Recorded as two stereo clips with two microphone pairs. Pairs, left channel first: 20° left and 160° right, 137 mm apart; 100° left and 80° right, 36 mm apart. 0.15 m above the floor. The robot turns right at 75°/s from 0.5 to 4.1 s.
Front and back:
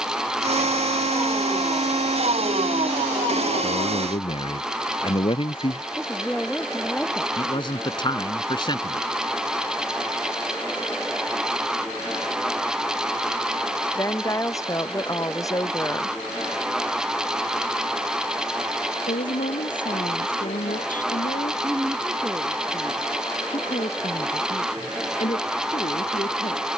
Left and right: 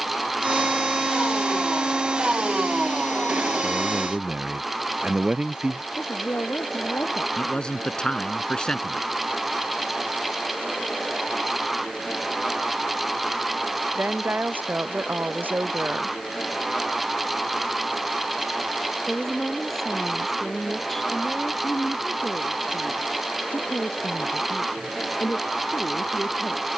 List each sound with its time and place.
3.6 s a man speaking: 55° right; by 5.9 s 20° right
6.0 s a woman speaking: 105° left
7.4 s a man speaking: 50° left
13.9 s a woman speaking: 45° right
19.1 s a woman speaking: 20° left
21.6 s a woman speaking: 130° left
23.5 s a woman speaking: 65° left